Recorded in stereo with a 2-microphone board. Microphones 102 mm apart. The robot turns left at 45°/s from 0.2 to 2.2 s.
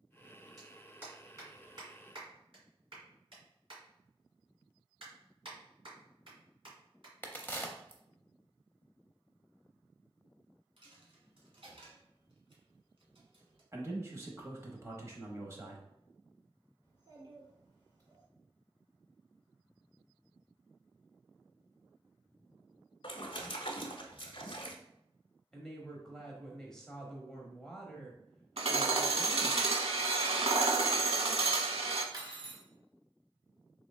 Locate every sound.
0.6 s a clap: centre (ahead or behind), 2 m; by 7.1 s 60° right (ahead or behind), 2 m
7.2 s a crack: 20° left (ahead or behind), 0.6 m
10.8 s a dropped coin: 65° right (ahead or behind), 1.2 m
13.7 s a man speaking: 25° right (ahead or behind), 1.0 m
16.8 s a child speaking: 40° right (ahead or behind), 2 m
23.0 s a splash: 65° left (ahead or behind), 0.6 m
25.5 s a woman speaking: 5° left (ahead or behind), 0.9 m
28.6 s hammering: 75° right (ahead or behind), 0.6 m
32.1 s cutlery clinking: 40° right (ahead or behind), 1.0 m